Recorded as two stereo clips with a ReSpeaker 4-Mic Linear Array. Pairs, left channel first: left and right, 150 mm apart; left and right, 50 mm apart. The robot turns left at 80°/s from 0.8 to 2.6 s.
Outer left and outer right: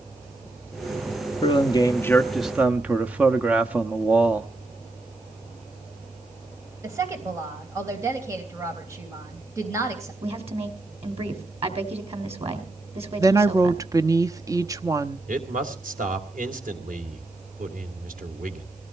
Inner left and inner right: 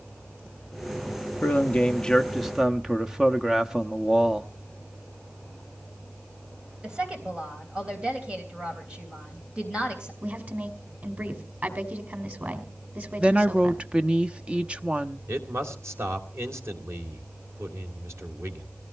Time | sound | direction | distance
1.4 | a man speaking | 80° left | 0.9 m
6.8 | a woman speaking | 20° right (ahead or behind) | 3 m
10.2 | a woman speaking | 45° right (ahead or behind) | 3 m
13.2 | a woman speaking | 25° right (ahead or behind) | 0.7 m
15.3 | a man speaking | 65° right (ahead or behind) | 2.5 m